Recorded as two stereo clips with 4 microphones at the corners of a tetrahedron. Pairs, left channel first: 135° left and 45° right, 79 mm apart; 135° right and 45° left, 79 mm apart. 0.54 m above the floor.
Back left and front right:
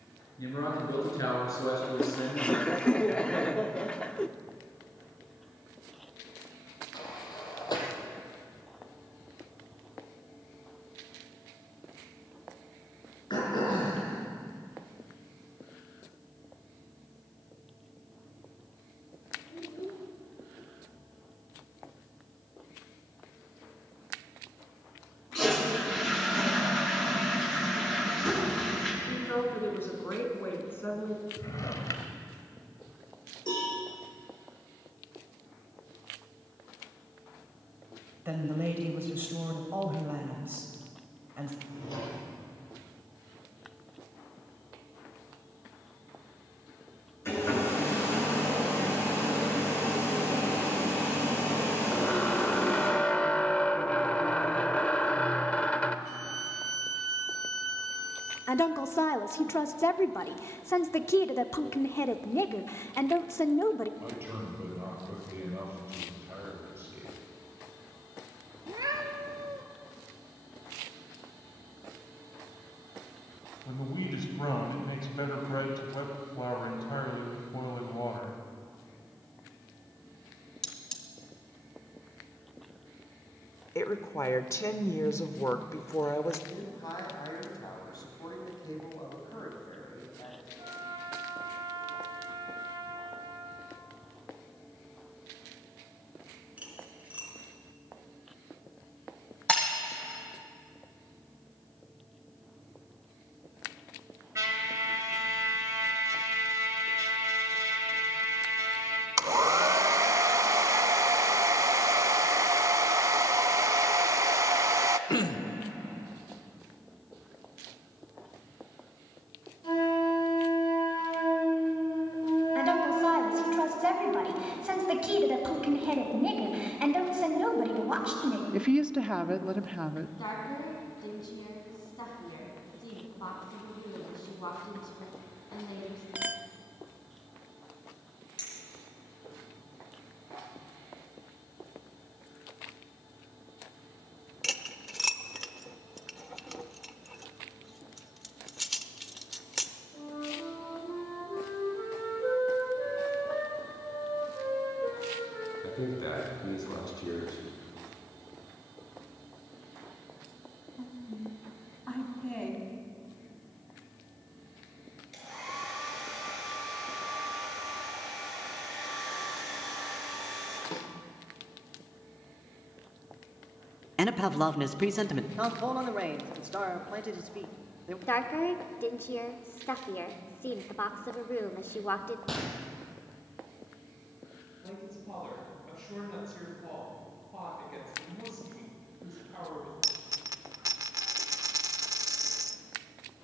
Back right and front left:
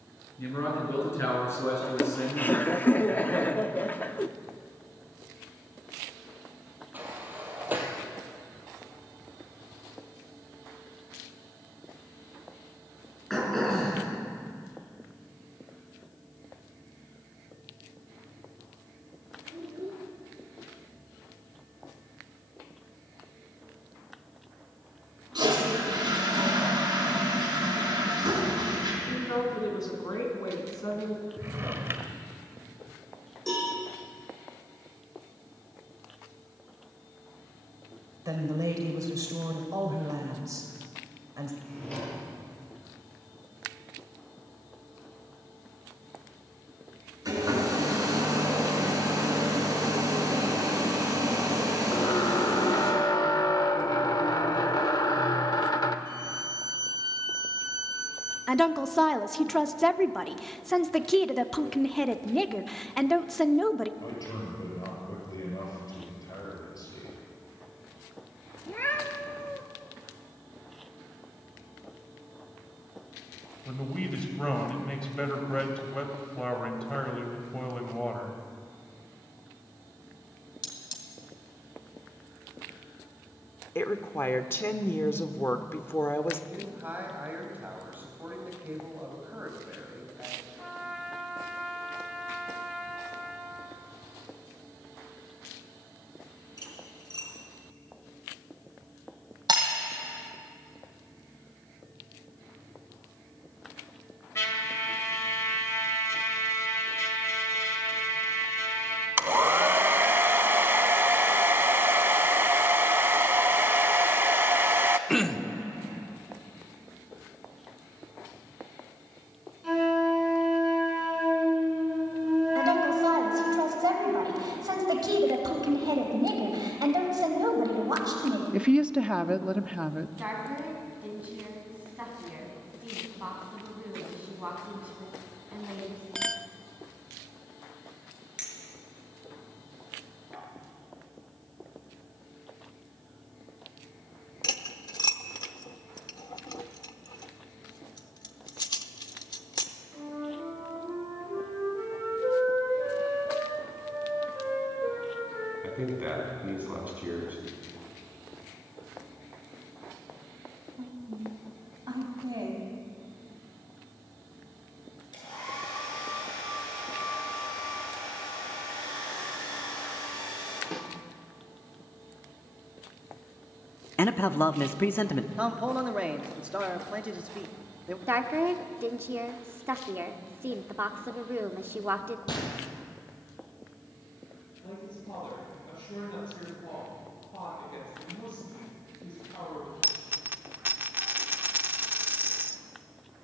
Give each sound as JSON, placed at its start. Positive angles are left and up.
{"t": 0.4, "sound": "a man speaking", "azimuth_deg": 175, "distance_m": 7.0}
{"t": 1.8, "sound": "laughter", "azimuth_deg": -170, "distance_m": 0.8}
{"t": 6.9, "sound": "a sliding door", "azimuth_deg": 110, "distance_m": 3.5}
{"t": 13.3, "sound": "throat clearing", "azimuth_deg": 140, "distance_m": 6.0}
{"t": 19.5, "sound": "a child speaking", "azimuth_deg": 90, "distance_m": 5.5}
{"t": 25.4, "sound": "a toilet flushing", "azimuth_deg": 50, "distance_m": 7.0}
{"t": 29.0, "sound": "a woman speaking", "azimuth_deg": -165, "distance_m": 4.5}
{"t": 31.4, "sound": "a drawer", "azimuth_deg": 100, "distance_m": 1.6}
{"t": 33.5, "sound": "a cowbell", "azimuth_deg": 140, "distance_m": 9.5}
{"t": 38.2, "sound": "a woman speaking", "azimuth_deg": 15, "distance_m": 2.0}
{"t": 41.6, "sound": "a drawer", "azimuth_deg": 150, "distance_m": 8.0}
{"t": 47.2, "sound": "a hair dryer", "azimuth_deg": 80, "distance_m": 6.5}
{"t": 51.9, "sound": "a squeak", "azimuth_deg": -155, "distance_m": 0.9}
{"t": 56.0, "sound": "a violin", "azimuth_deg": 50, "distance_m": 3.0}
{"t": 58.5, "sound": "a woman speaking", "azimuth_deg": 140, "distance_m": 0.8}
{"t": 64.0, "sound": "a man speaking", "azimuth_deg": -105, "distance_m": 9.5}
{"t": 68.7, "sound": "a cat meowing", "azimuth_deg": -75, "distance_m": 1.7}
{"t": 73.7, "sound": "a man speaking", "azimuth_deg": 150, "distance_m": 3.5}
{"t": 80.6, "sound": "cutlery clinking", "azimuth_deg": -145, "distance_m": 2.0}
{"t": 83.8, "sound": "a woman speaking", "azimuth_deg": 175, "distance_m": 1.2}
{"t": 86.5, "sound": "a man speaking", "azimuth_deg": 110, "distance_m": 4.5}
{"t": 90.6, "sound": "a trumpet", "azimuth_deg": -40, "distance_m": 1.6}
{"t": 96.6, "sound": "cutlery clinking", "azimuth_deg": -115, "distance_m": 4.0}
{"t": 99.5, "sound": "breaking glass", "azimuth_deg": 60, "distance_m": 6.0}
{"t": 104.3, "sound": "a trumpet", "azimuth_deg": -90, "distance_m": 3.0}
{"t": 109.2, "sound": "a hair dryer", "azimuth_deg": -10, "distance_m": 0.7}
{"t": 115.1, "sound": "throat clearing", "azimuth_deg": 140, "distance_m": 0.5}
{"t": 119.6, "sound": "a flute", "azimuth_deg": 130, "distance_m": 5.0}
{"t": 122.5, "sound": "a woman speaking", "azimuth_deg": 30, "distance_m": 4.0}
{"t": 128.5, "sound": "a woman speaking", "azimuth_deg": 5, "distance_m": 0.7}
{"t": 130.2, "sound": "a woman speaking", "azimuth_deg": 115, "distance_m": 5.0}
{"t": 136.2, "sound": "a clink", "azimuth_deg": -70, "distance_m": 0.5}
{"t": 138.4, "sound": "a clink", "azimuth_deg": 120, "distance_m": 5.0}
{"t": 144.4, "sound": "cutlery clinking", "azimuth_deg": -135, "distance_m": 0.8}
{"t": 149.9, "sound": "a flute", "azimuth_deg": 100, "distance_m": 8.0}
{"t": 155.6, "sound": "a man speaking", "azimuth_deg": 115, "distance_m": 5.5}
{"t": 160.8, "sound": "a woman speaking", "azimuth_deg": 60, "distance_m": 4.0}
{"t": 165.1, "sound": "a hair dryer", "azimuth_deg": -135, "distance_m": 7.0}
{"t": 170.7, "sound": "a snare drum", "azimuth_deg": 145, "distance_m": 1.3}
{"t": 174.0, "sound": "a man speaking", "azimuth_deg": -130, "distance_m": 0.8}
{"t": 175.4, "sound": "a man speaking", "azimuth_deg": 0, "distance_m": 1.3}
{"t": 178.1, "sound": "a woman speaking", "azimuth_deg": 90, "distance_m": 1.1}
{"t": 182.3, "sound": "a gunshot", "azimuth_deg": -140, "distance_m": 3.0}
{"t": 184.6, "sound": "a woman speaking", "azimuth_deg": -140, "distance_m": 9.0}
{"t": 189.8, "sound": "a dropped coin", "azimuth_deg": -15, "distance_m": 0.6}